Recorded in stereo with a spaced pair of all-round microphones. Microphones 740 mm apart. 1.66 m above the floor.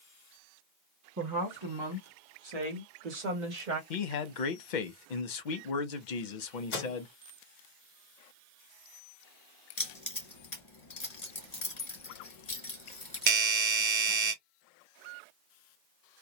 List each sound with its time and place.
1.2 s a woman speaking: 25° right (ahead or behind), 1.6 m; by 3.8 s 75° right (ahead or behind), 1.3 m
3.9 s a man speaking: 75° left (ahead or behind), 0.7 m
6.7 s a microwave: 40° left (ahead or behind), 1.1 m
9.8 s keys jangling: 45° left (ahead or behind), 1.3 m
13.3 s a doorbell: 75° right (ahead or behind), 0.8 m